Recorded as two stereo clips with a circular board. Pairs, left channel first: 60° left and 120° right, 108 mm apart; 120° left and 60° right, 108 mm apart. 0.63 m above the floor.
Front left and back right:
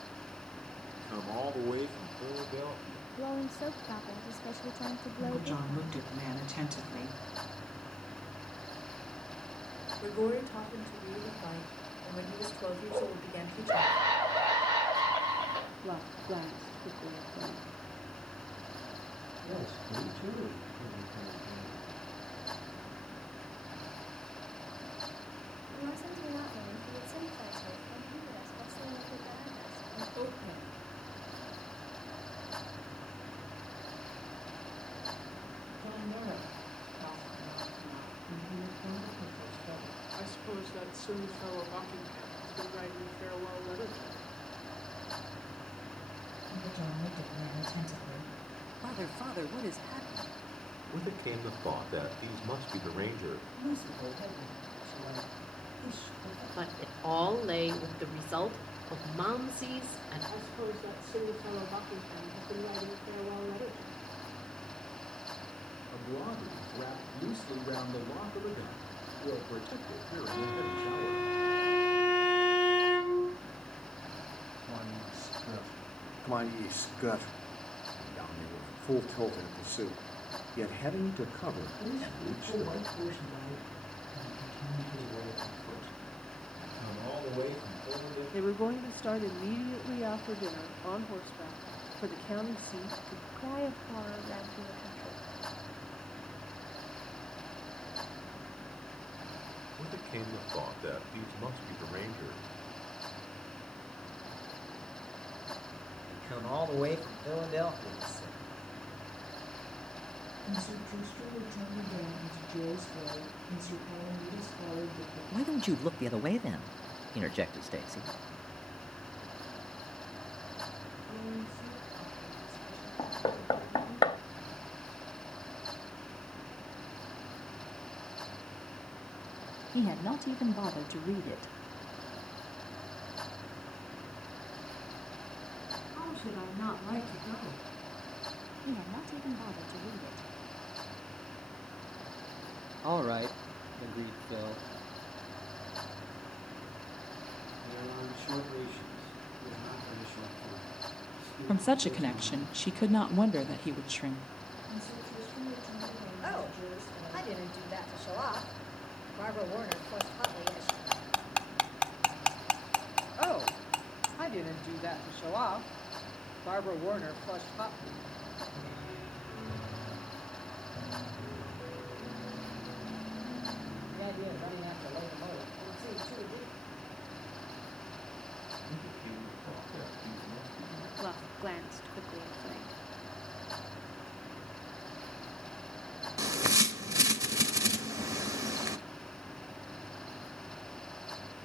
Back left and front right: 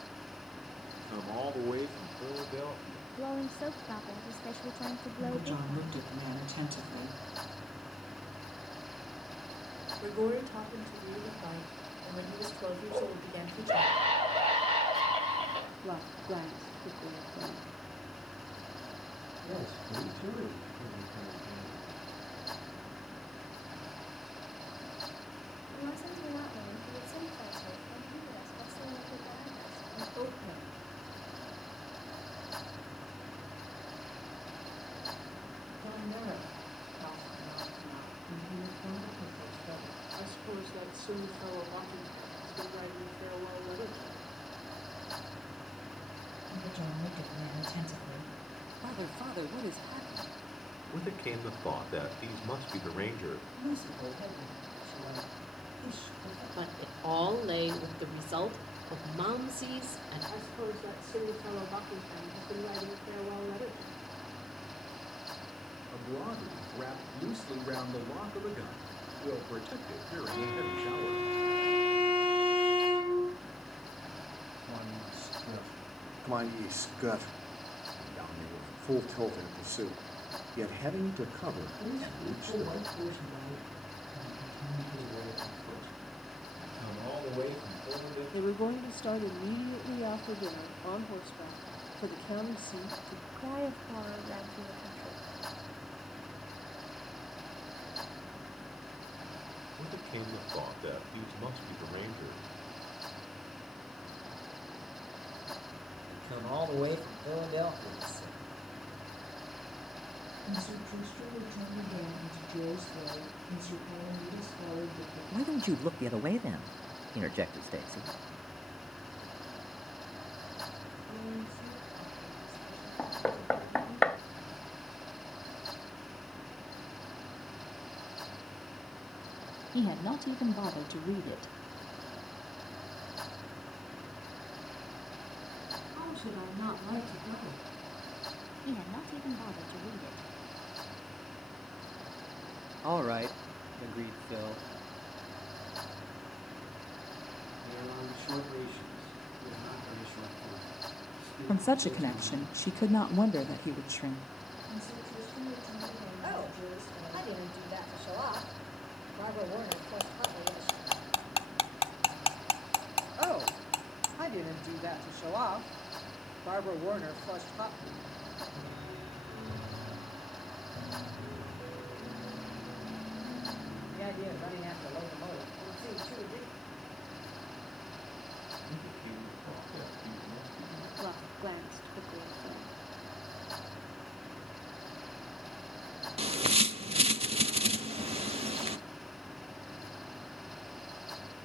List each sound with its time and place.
0.8 s a man speaking: 45° right, 1.6 m; by 3.1 s 160° right, 2 m
3.2 s a woman speaking: 50° left, 0.6 m
5.2 s a woman speaking: 40° right, 5 m
10.0 s a woman speaking: 5° right, 2.5 m
12.9 s a scream: 65° right, 7.5 m
15.8 s a woman speaking: 95° right, 1.2 m
19.4 s a man speaking: 110° right, 4 m
25.7 s a woman speaking: straight behind, 2.5 m
30.1 s a woman speaking: 110° right, 2 m
35.8 s a woman speaking: 105° right, 3 m
40.2 s a woman speaking: 25° right, 2.5 m
46.5 s a woman speaking: 65° right, 9.5 m
48.8 s a man speaking: 60° right, 0.9 m
50.9 s a man speaking: 165° right, 2 m
53.6 s a man speaking: 85° right, 4 m
56.6 s a woman speaking: 45° right, 1.8 m
60.3 s a woman speaking: 105° right, 2 m
65.9 s a man speaking: 25° left, 2 m
70.3 s a violin: 45° right, 3.5 m
74.6 s a man speaking: 65° right, 4 m
76.2 s a man speaking: 5° right, 1.7 m
81.8 s a man speaking: 20° right, 4 m
86.6 s a man speaking: 90° right, 7 m
88.3 s a woman speaking: 135° left, 1.0 m
93.2 s a woman speaking: 5° right, 1.2 m
99.8 s a man speaking: 55° right, 2 m
106.1 s a man speaking: 35° right, 2.5 m
110.5 s a woman speaking: 60° right, 7.5 m
115.3 s a man speaking: 35° right, 0.5 m
121.1 s a woman speaking: 55° right, 8 m
123.0 s knocking: 45° left, 0.6 m
129.7 s a woman speaking: 110° left, 0.9 m
135.9 s a woman speaking: 15° right, 5 m
138.7 s a woman speaking: 170° right, 0.9 m
142.8 s a man speaking: 110° right, 0.7 m
147.6 s a man speaking: 90° right, 6.5 m
151.5 s a woman speaking: 145° left, 0.8 m
154.7 s a woman speaking: 120° right, 4 m
156.2 s a woman speaking: 30° right, 2.5 m
159.7 s cutlery clinking: 140° left, 0.7 m
163.2 s a woman speaking: 10° right, 1.5 m
167.8 s a piano: 25° right, 7.5 m
173.9 s a man speaking: 165° right, 3 m
178.7 s a man speaking: 60° right, 8.5 m
181.0 s a woman speaking: 35° right, 1.0 m
186.2 s a bird: 60° right, 0.9 m